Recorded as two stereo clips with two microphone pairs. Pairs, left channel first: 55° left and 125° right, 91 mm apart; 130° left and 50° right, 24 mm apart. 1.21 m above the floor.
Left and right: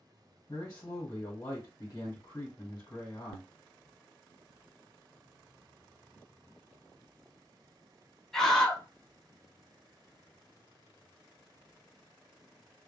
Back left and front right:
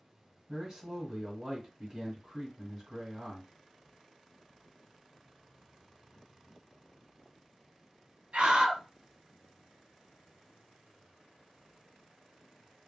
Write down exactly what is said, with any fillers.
Very slowly a light began to creep in his gray eye.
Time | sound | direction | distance
0.5 | a man speaking | 10° left | 1.3 m
8.3 | a scream | 25° right | 0.9 m